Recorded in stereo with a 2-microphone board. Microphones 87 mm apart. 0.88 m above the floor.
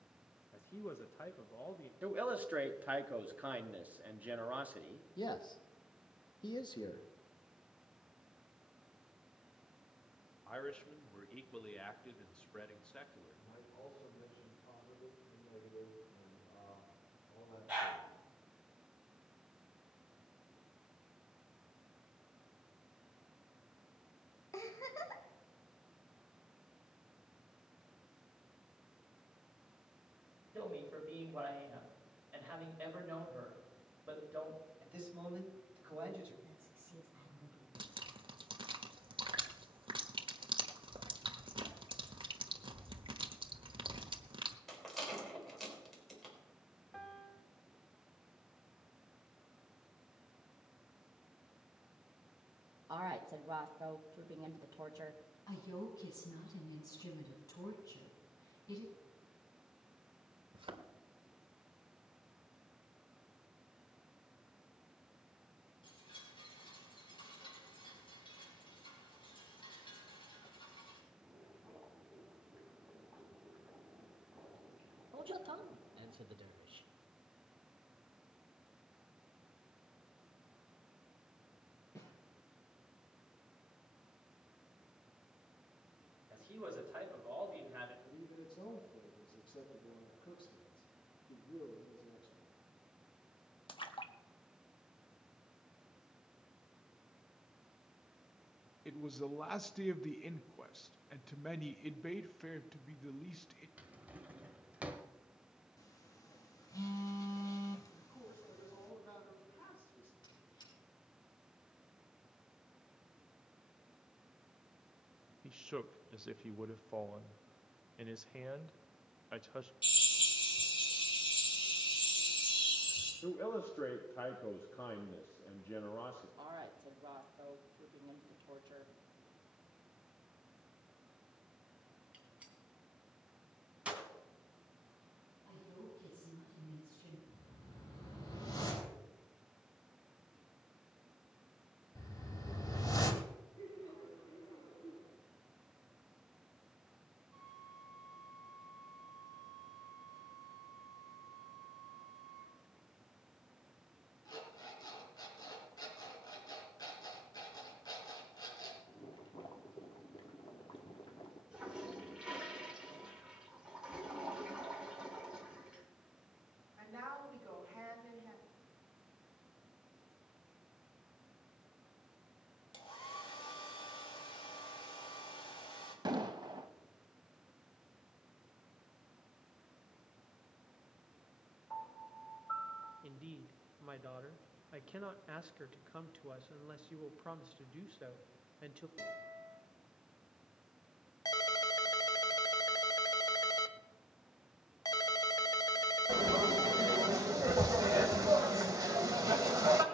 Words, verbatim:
as he was a type of all the... To illustrate Tycho's kindness and generosity... Yes, he is here. Irishmen were equally active in spreading secularism. I also mentioned positive and negative and uh, all that stuff. Kill me for being what I am, and having ever known her, but don't... At this moment, the coadjutor that succeeds admirably. All right, said Roscoe, trooping into the torture. A yoke is not an instrument of torture. It is... Hold your tongue, answered the dervish. As he was a type of all the inhabitants. Even its own flavor is acceptable on a cook's hands. He really is excellent. It was the last day of the inquest, and to many it bade fair to be the least... It of course, it was all a matter of past history. He shook as if he would have fallen. In his hand, I touched... To illustrate Tycho's kindness and generosity. All right, said Roscoe, trooping into the torture. A yoke is not an instrument. And now we go hand in hand. Indeed, my daughter, I cannot ask her to come to us unless you will promise to do so, and to...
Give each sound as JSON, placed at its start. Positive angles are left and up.
{"t": 0.5, "sound": "a man speaking", "side_deg": 30, "distance_m": 0.8}
{"t": 2.0, "sound": "a man speaking", "side_deg": -15, "distance_m": 1.3}
{"t": 5.2, "sound": "a man speaking", "side_deg": 55, "distance_m": 1.2}
{"t": 10.5, "sound": "a man speaking", "side_deg": 10, "distance_m": 1.3}
{"t": 13.4, "sound": "a man speaking", "side_deg": 65, "distance_m": 3.5}
{"t": 17.7, "sound": "a dog barking", "side_deg": -15, "distance_m": 9.5}
{"t": 24.5, "sound": "a giggle", "side_deg": 40, "distance_m": 1.7}
{"t": 30.5, "sound": "a man speaking", "side_deg": -20, "distance_m": 4.5}
{"t": 34.8, "sound": "a man speaking", "side_deg": -20, "distance_m": 4.5}
{"t": 36.4, "sound": "a woman speaking", "side_deg": -20, "distance_m": 8.0}
{"t": 37.8, "sound": "dripping", "side_deg": -70, "distance_m": 1.1}
{"t": 44.7, "sound": "a rattle", "side_deg": 5, "distance_m": 3.5}
{"t": 46.9, "sound": "a piano", "side_deg": 5, "distance_m": 1.3}
{"t": 52.9, "sound": "a woman speaking", "side_deg": -40, "distance_m": 1.1}
{"t": 55.5, "sound": "a woman speaking", "side_deg": 45, "distance_m": 6.5}
{"t": 60.5, "sound": "a thud", "side_deg": -75, "distance_m": 1.2}
{"t": 65.8, "sound": "a chime", "side_deg": 70, "distance_m": 5.5}
{"t": 71.1, "sound": "boiling", "side_deg": -10, "distance_m": 6.0}
{"t": 75.1, "sound": "a man speaking", "side_deg": -80, "distance_m": 1.4}
{"t": 82.0, "sound": "a snare drum", "side_deg": 30, "distance_m": 7.5}
{"t": 86.3, "sound": "a man speaking", "side_deg": -15, "distance_m": 4.5}
{"t": 88.0, "sound": "a man speaking", "side_deg": 65, "distance_m": 6.0}
{"t": 93.7, "sound": "a splash", "side_deg": 75, "distance_m": 1.0}
{"t": 98.8, "sound": "a man speaking", "side_deg": 5, "distance_m": 0.6}
{"t": 103.8, "sound": "a drawer", "side_deg": -15, "distance_m": 1.4}
{"t": 105.8, "sound": "a phone buzzing", "side_deg": 40, "distance_m": 1.7}
{"t": 107.9, "sound": "a man speaking", "side_deg": 25, "distance_m": 6.5}
{"t": 110.2, "sound": "a squeak", "side_deg": 55, "distance_m": 6.5}
{"t": 115.4, "sound": "a man speaking", "side_deg": -10, "distance_m": 0.5}
{"t": 119.8, "sound": "a drill", "side_deg": 70, "distance_m": 4.5}
{"t": 123.2, "sound": "a man speaking", "side_deg": 30, "distance_m": 1.2}
{"t": 126.4, "sound": "a woman speaking", "side_deg": -60, "distance_m": 1.7}
{"t": 132.1, "sound": "a gunshot", "side_deg": -15, "distance_m": 2.5}
{"t": 135.4, "sound": "a woman speaking", "side_deg": 20, "distance_m": 6.5}
{"t": 137.3, "sound": "a whoosh", "side_deg": 45, "distance_m": 4.5}
{"t": 141.9, "sound": "a whoosh", "side_deg": 45, "distance_m": 1.7}
{"t": 143.6, "sound": "laughter", "side_deg": 50, "distance_m": 6.5}
{"t": 147.3, "sound": "a flute", "side_deg": 0, "distance_m": 7.5}
{"t": 154.2, "sound": "an alarm clock", "side_deg": 45, "distance_m": 4.5}
{"t": 158.9, "sound": "boiling", "side_deg": 75, "distance_m": 1.6}
{"t": 161.5, "sound": "a toilet flushing", "side_deg": -10, "distance_m": 2.5}
{"t": 166.8, "sound": "a woman speaking", "side_deg": -15, "distance_m": 6.5}
{"t": 172.7, "sound": "a hair dryer", "side_deg": 80, "distance_m": 2.0}
{"t": 176.1, "sound": "an explosion", "side_deg": -55, "distance_m": 1.3}
{"t": 181.7, "sound": "a piano", "side_deg": 20, "distance_m": 3.5}
{"t": 183.0, "sound": "a woman speaking", "side_deg": -10, "distance_m": 0.9}
{"t": 189.0, "sound": "a guitar", "side_deg": -20, "distance_m": 6.0}
{"t": 191.2, "sound": "a ringtone", "side_deg": 45, "distance_m": 0.6}
{"t": 196.1, "sound": "frying", "side_deg": -40, "distance_m": 1.6}